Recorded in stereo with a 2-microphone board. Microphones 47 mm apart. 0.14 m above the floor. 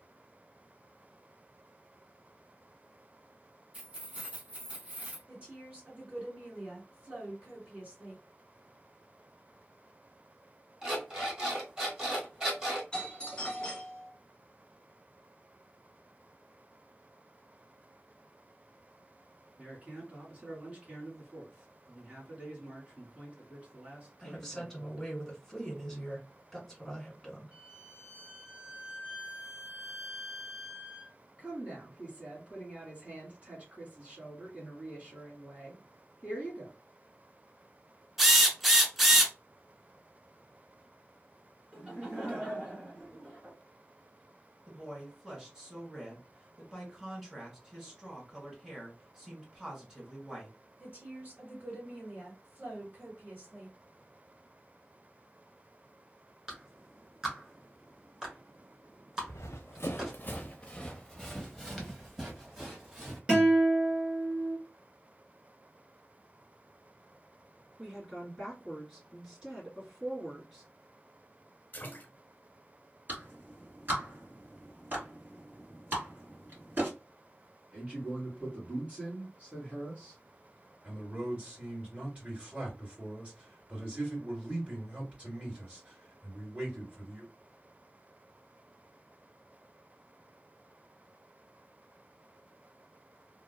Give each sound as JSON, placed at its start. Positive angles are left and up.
{"t": 3.7, "sound": "keys jangling", "side_deg": -30, "distance_m": 1.1}
{"t": 5.3, "sound": "a woman speaking", "side_deg": -30, "distance_m": 1.9}
{"t": 10.8, "sound": "an alarm clock", "side_deg": -15, "distance_m": 1.7}
{"t": 12.9, "sound": "a doorbell", "side_deg": 15, "distance_m": 1.5}
{"t": 19.6, "sound": "a man speaking", "side_deg": -25, "distance_m": 1.2}
{"t": 24.2, "sound": "a woman speaking", "side_deg": 5, "distance_m": 1.2}
{"t": 27.5, "sound": "a violin", "side_deg": -25, "distance_m": 1.5}
{"t": 31.4, "sound": "a woman speaking", "side_deg": -25, "distance_m": 1.3}
{"t": 38.2, "sound": "a drill", "side_deg": 0, "distance_m": 0.6}
{"t": 41.7, "sound": "laughter", "side_deg": -25, "distance_m": 1.6}
{"t": 44.7, "sound": "a man speaking", "side_deg": -10, "distance_m": 1.4}
{"t": 50.8, "sound": "a woman speaking", "side_deg": -40, "distance_m": 1.6}
{"t": 56.5, "sound": "a clap", "side_deg": -10, "distance_m": 1.3}
{"t": 59.3, "sound": "running footsteps", "side_deg": 80, "distance_m": 0.6}
{"t": 63.3, "sound": "a guitar", "side_deg": -20, "distance_m": 1.6}
{"t": 67.8, "sound": "a woman speaking", "side_deg": -5, "distance_m": 2.0}
{"t": 71.7, "sound": "a splash", "side_deg": 40, "distance_m": 0.8}
{"t": 73.1, "sound": "a clap", "side_deg": -45, "distance_m": 2.0}
{"t": 77.7, "sound": "a man speaking", "side_deg": -20, "distance_m": 1.5}
{"t": 80.8, "sound": "a man speaking", "side_deg": -30, "distance_m": 2.0}